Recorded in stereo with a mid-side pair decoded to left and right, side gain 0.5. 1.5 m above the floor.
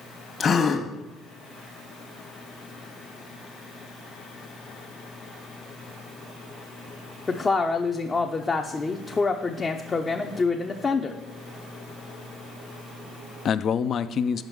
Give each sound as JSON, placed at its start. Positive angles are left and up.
{"t": 0.4, "sound": "a gasp", "azimuth_deg": 40, "distance_m": 1.3}
{"t": 7.3, "sound": "a woman speaking", "azimuth_deg": 25, "distance_m": 0.7}
{"t": 13.4, "sound": "a man speaking", "azimuth_deg": 45, "distance_m": 0.5}